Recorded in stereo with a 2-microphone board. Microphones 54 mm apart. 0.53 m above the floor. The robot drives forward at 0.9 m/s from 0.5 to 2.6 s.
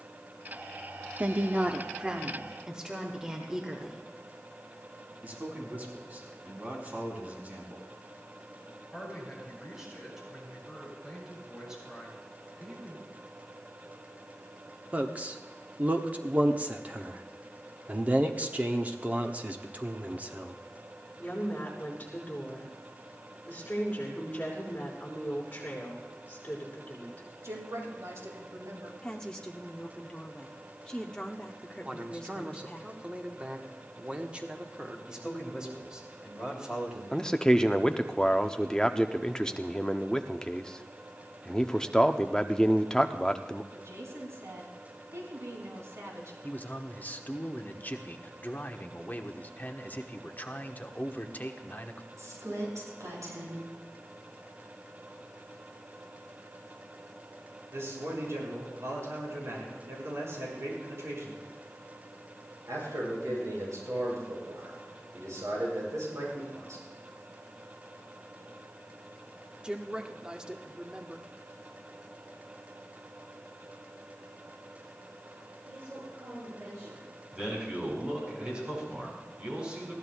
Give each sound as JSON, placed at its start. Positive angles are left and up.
{"t": 1.2, "sound": "a woman speaking", "side_deg": -30, "distance_m": 0.8}
{"t": 5.2, "sound": "a man speaking", "side_deg": -35, "distance_m": 4.0}
{"t": 8.9, "sound": "a man speaking", "side_deg": -10, "distance_m": 8.5}
{"t": 14.9, "sound": "a man speaking", "side_deg": -25, "distance_m": 1.0}
{"t": 21.2, "sound": "a woman speaking", "side_deg": 25, "distance_m": 6.0}
{"t": 27.4, "sound": "a woman speaking", "side_deg": -60, "distance_m": 2.5}
{"t": 29.0, "sound": "a woman speaking", "side_deg": 15, "distance_m": 0.9}
{"t": 31.9, "sound": "a man speaking", "side_deg": -20, "distance_m": 1.4}
{"t": 35.1, "sound": "a man speaking", "side_deg": -15, "distance_m": 3.5}
{"t": 37.1, "sound": "a man speaking", "side_deg": 15, "distance_m": 0.7}
{"t": 43.7, "sound": "a woman speaking", "side_deg": -65, "distance_m": 4.0}
{"t": 46.4, "sound": "a man speaking", "side_deg": 35, "distance_m": 1.0}
{"t": 52.2, "sound": "a woman speaking", "side_deg": -80, "distance_m": 7.0}
{"t": 57.7, "sound": "a man speaking", "side_deg": -60, "distance_m": 5.5}
{"t": 62.7, "sound": "a man speaking", "side_deg": -80, "distance_m": 7.5}
{"t": 69.6, "sound": "a woman speaking", "side_deg": -15, "distance_m": 0.9}
{"t": 75.7, "sound": "a woman speaking", "side_deg": -55, "distance_m": 6.5}
{"t": 77.3, "sound": "a man speaking", "side_deg": -20, "distance_m": 5.5}